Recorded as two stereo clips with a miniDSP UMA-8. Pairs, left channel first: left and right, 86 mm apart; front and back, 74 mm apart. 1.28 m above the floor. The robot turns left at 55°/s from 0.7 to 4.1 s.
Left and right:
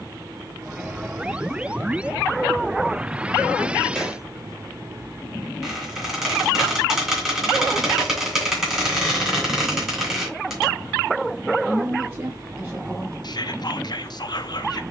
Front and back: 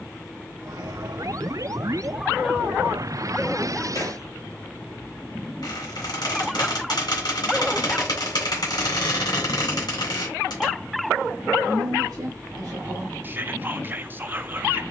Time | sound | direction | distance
4.0 | a gunshot | straight ahead | 2.5 m
5.6 | a squeak | 10° right | 2.5 m
11.7 | a woman speaking | 160° right | 0.8 m
13.2 | whispering | 120° left | 0.5 m